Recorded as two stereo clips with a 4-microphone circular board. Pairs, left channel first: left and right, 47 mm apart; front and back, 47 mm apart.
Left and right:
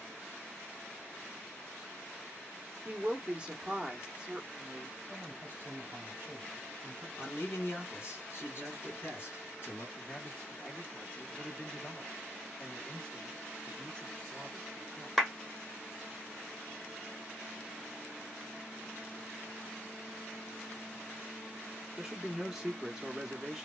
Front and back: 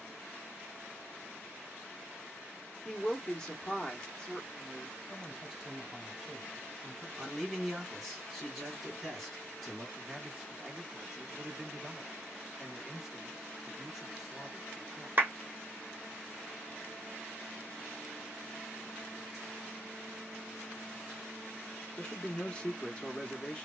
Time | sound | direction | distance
2.9 | a woman speaking | 45° right | 0.8 m
5.0 | a man speaking | 90° right | 1.0 m
7.2 | a man speaking | 100° left | 1.9 m
10.0 | a man speaking | 120° left | 0.7 m
15.2 | a clap | straight behind | 0.8 m
22.0 | a man speaking | 35° right | 0.7 m